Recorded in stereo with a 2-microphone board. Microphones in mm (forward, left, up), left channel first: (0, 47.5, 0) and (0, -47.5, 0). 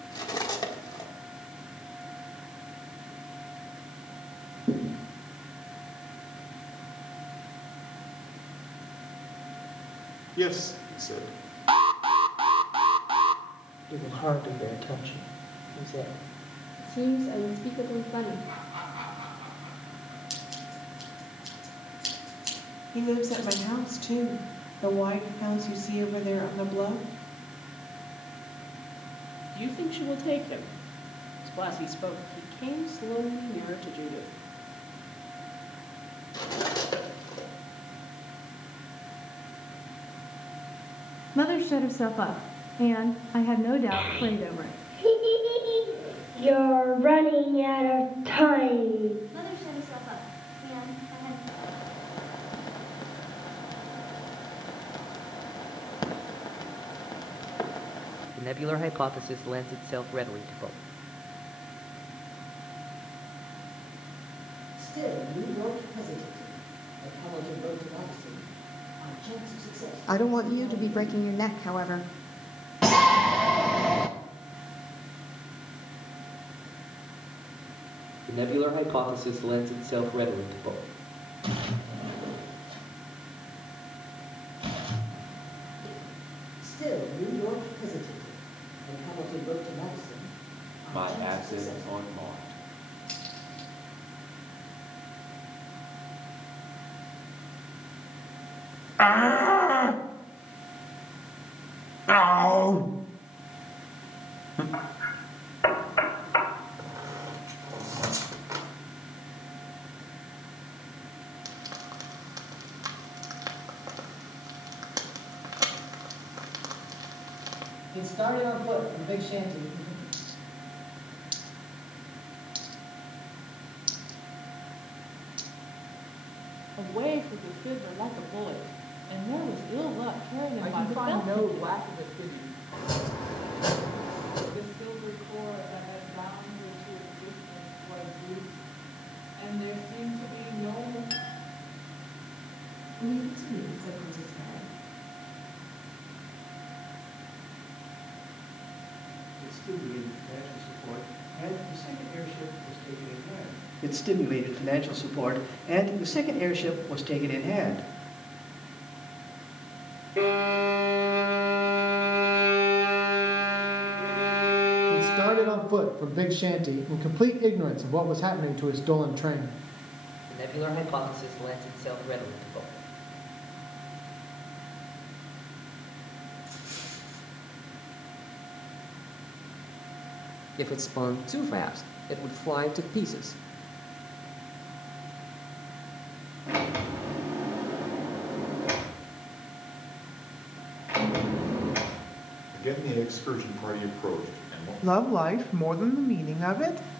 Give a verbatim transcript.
Yes, he said. It was hard to bear touching, he said. It seems unspeakably funny. He lives at my house, too. The white house you see over there on the bluff. Do you think she will take him? As Blassie spoke, he came slowly nearer to Judith. Mother shut herself up, and I had no doubt prayed over it. You're running out of time. Mother shut herself up, and I had... The nebular hypothesis lends itself readily to both. Still, New York hesitated. Like Hamilton wrote to Madison, our chance of success... I don't want you to be breaking your neck, however. The nebular hypothesis lends itself readily to both. Still, New York hesitated. And Hamilton wrote to Madison, my assets on Mars. Ah! Ow! Get started on foot from Big Shanty. Away with the fiddler like a bullet, and there was ill luck carrying him by the belt. I can find no lack of affinity. The silver cord that had bound her to existence was loose, and there seemed to be no... Leave it to me, said Princess Mary. It stimulated financial support, and the second airship was taken in hand. It stimulated financial support, and the second airship was taken in hand. He started on foot for Big Shanty in complete ignorance of what was happening to his stolen train. The nebular hypothesis lends itself readily to both. If it spun too fast, it would fly to pieces. Again the excursion party approached, and what... Love life more than the meaning of it?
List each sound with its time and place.
0.1 s cutlery clinking: 45° left (ahead or behind), 1.5 m
4.7 s a thud: 45° right (ahead or behind), 6 m
10.4 s a man speaking: 45° left (ahead or behind), 2 m
11.7 s an alarm: 65° right (ahead or behind), 0.5 m
13.9 s a woman speaking: 70° left (ahead or behind), 2.5 m
16.8 s a woman speaking: 65° left (ahead or behind), 2 m
18.4 s laughter: 75° right (ahead or behind), 4.5 m
20.3 s scissors: 5° right (ahead or behind), 6.5 m
22.9 s a woman speaking: 75° left (ahead or behind), 2 m
29.6 s a woman speaking: 70° left (ahead or behind), 1.6 m
36.3 s cutlery clinking: 45° left (ahead or behind), 2.0 m
41.4 s a woman speaking: 25° left (ahead or behind), 0.9 m
43.9 s a child speaking: 10° right (ahead or behind), 2 m
49.3 s a woman speaking: 25° right (ahead or behind), 4.5 m
51.5 s a pop: 45° left (ahead or behind), 1.3 m
58.4 s a man speaking: 15° right (ahead or behind), 0.6 m
64.8 s a man speaking: 50° right (ahead or behind), 6.5 m
70.1 s a woman speaking: 40° left (ahead or behind), 1.0 m
72.8 s a shout: 5° left (ahead or behind), 0.7 m
78.3 s a man speaking: 85° right, 1.9 m
81.4 s a splash: 70° right (ahead or behind), 3 m
86.6 s a man speaking: 40° left (ahead or behind), 3.5 m
90.9 s a man speaking: 75° right (ahead or behind), 1.6 m
93.1 s a crack: 10° left (ahead or behind), 5.5 m
99.0 s a shout: 20° left (ahead or behind), 1.2 m
104.7 s hammering: 45° left (ahead or behind), 3 m
106.8 s a squeak: 35° right (ahead or behind), 1.7 m
111.5 s frying: 40° right (ahead or behind), 1.2 m
117.9 s a man speaking: 60° right (ahead or behind), 6 m
120.1 s a dropped coin: 60° right (ahead or behind), 0.9 m
126.8 s a woman speaking: 75° right (ahead or behind), 1.5 m
130.6 s a woman speaking: 40° right (ahead or behind), 1.4 m
132.7 s chopping: 50° left (ahead or behind), 4.5 m
134.5 s a woman speaking: 45° right (ahead or behind), 7 m
141.1 s a clink: 55° left (ahead or behind), 1.0 m
143.0 s a woman speaking: 20° right (ahead or behind), 6.5 m
149.4 s a man speaking: 5° left (ahead or behind), 4.5 m
153.8 s a man speaking: centre (ahead or behind), 2 m
160.2 s a violin: 25° right (ahead or behind), 3 m
164.9 s a man speaking: 50° right (ahead or behind), 1.1 m
170.3 s a man speaking: 80° left, 3 m
176.5 s an explosion: 30° right (ahead or behind), 8.5 m
180.6 s a man speaking: 40° left (ahead or behind), 1.0 m
186.5 s a sliding door: 25° right (ahead or behind), 2.5 m
192.5 s a man speaking: 35° left (ahead or behind), 3 m
194.8 s a woman speaking: 10° left (ahead or behind), 0.9 m